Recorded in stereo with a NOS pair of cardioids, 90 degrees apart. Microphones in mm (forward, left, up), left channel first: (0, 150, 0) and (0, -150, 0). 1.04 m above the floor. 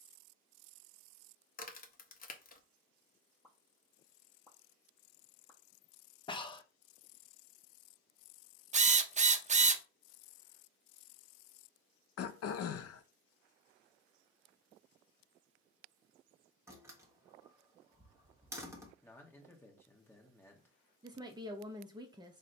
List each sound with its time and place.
1.6 s a crack: 30° left, 0.8 m
3.4 s a pop: 10° left, 0.9 m
6.3 s breathing: 15° left, 0.6 m
8.7 s a drill: 25° right, 0.5 m
12.2 s throat clearing: 55° left, 0.5 m
16.7 s a door slam: 10° right, 1.2 m
19.0 s a man speaking: 10° left, 1.1 m
21.0 s a woman speaking: 15° right, 0.7 m